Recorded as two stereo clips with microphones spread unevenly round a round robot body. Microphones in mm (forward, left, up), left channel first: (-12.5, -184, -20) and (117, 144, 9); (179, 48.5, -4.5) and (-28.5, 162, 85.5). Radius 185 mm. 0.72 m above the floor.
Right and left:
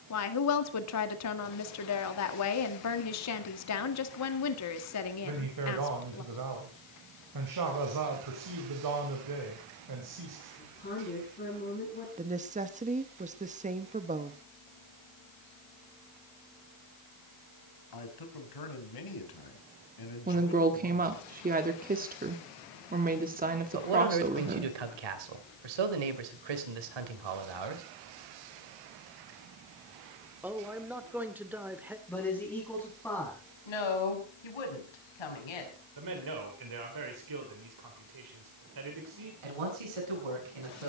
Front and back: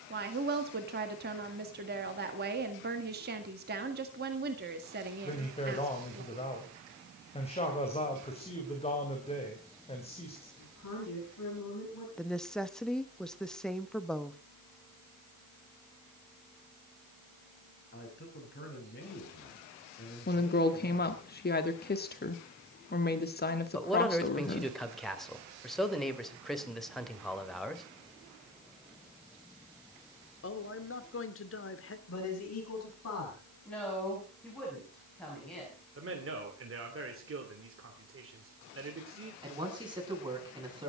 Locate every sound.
0.1 s a woman speaking: 145° right, 1.7 m
5.2 s a man speaking: 35° left, 3.5 m
10.6 s a woman speaking: 50° right, 7.5 m
12.2 s a woman speaking: 10° left, 1.1 m
17.9 s a man speaking: 85° right, 4 m
20.3 s a woman speaking: straight ahead, 1.6 m
23.7 s a man speaking: 55° left, 3 m
30.4 s a man speaking: 20° right, 2 m
32.1 s a man speaking: 25° right, 5 m
33.6 s a woman speaking: 115° right, 5.5 m
36.0 s a man speaking: 110° left, 3 m
39.4 s a man speaking: 75° left, 9 m